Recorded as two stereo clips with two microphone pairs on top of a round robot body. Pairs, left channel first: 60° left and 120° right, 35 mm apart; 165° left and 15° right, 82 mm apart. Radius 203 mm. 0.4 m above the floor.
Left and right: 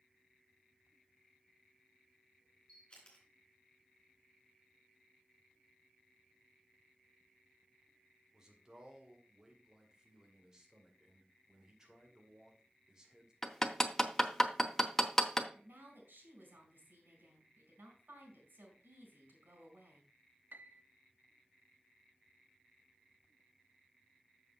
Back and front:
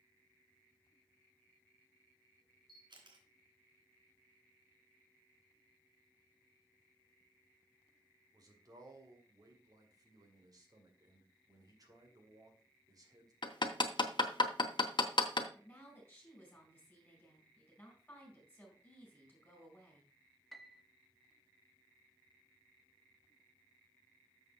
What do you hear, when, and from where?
2.7 s a camera shutter: straight ahead, 4 m
8.3 s a man speaking: 50° right, 2.5 m
13.4 s hammering: 140° left, 1.1 m
15.6 s a woman speaking: 120° right, 4.5 m
20.5 s a piano: 105° right, 0.6 m